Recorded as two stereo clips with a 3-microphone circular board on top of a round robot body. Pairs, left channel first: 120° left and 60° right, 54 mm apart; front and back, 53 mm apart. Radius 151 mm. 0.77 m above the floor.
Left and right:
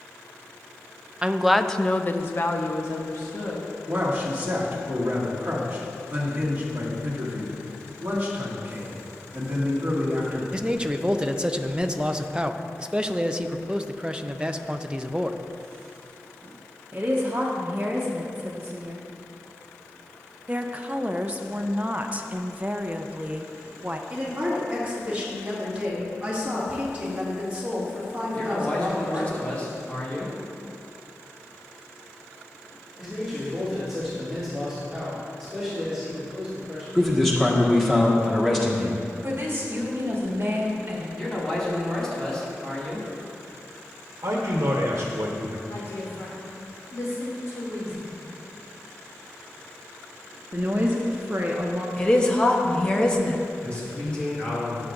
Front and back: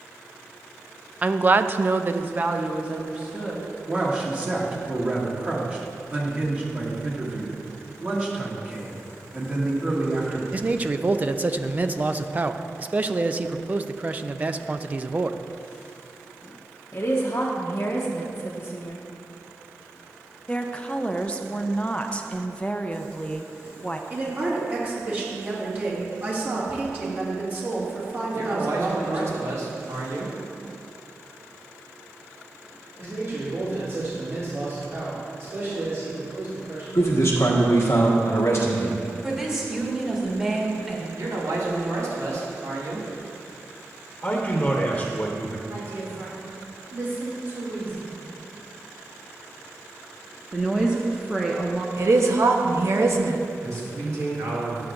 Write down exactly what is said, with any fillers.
I'm glad to know that his value is understood. While she sat, or rather crouched, unhinged by the interview, lunchtime came, and then the early afternoon. His nature revolted at such an immense loss of power, especially as he proposed the crushing of vast quantities of ore. It is hot in here, isn't it? Said the suitor. Their colors were not invariably white. In an art exhibition the other day, I saw a painting that had been sold for five thousand dollars. Are you? His nature revolted at such an immense loss of power, especially as he proposed the crushing. Proof of this crime will be found and arrested him. For this, you mean as a man, and you're no wiser than the rest of us, are you? I do not ask what you mean. My dear friend, listen to reason. The noise of the fray along. It is hot in here, isn't it? This fleeting hour.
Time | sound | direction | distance
1.2 | a woman speaking | 125° right | 0.6 m
3.9 | a man speaking | 115° right | 2.0 m
10.5 | a man speaking | 125° right | 0.6 m
16.9 | a woman speaking | 15° right | 1.0 m
20.5 | a woman speaking | 45° right | 0.8 m
24.1 | a woman speaking | 125° right | 2 m
28.3 | a man speaking | straight behind | 2 m
33.0 | a man speaking | 145° right | 3 m
37.0 | a man speaking | 30° left | 1.6 m
39.2 | a woman speaking | 100° right | 1.8 m
41.2 | a man speaking | 160° right | 2 m
44.2 | a man speaking | 65° right | 1.1 m
45.7 | a woman speaking | 140° left | 3.5 m
50.5 | a woman speaking | 105° right | 0.8 m
52.0 | a woman speaking | 170° right | 1.1 m
53.6 | a man speaking | 170° right | 2.5 m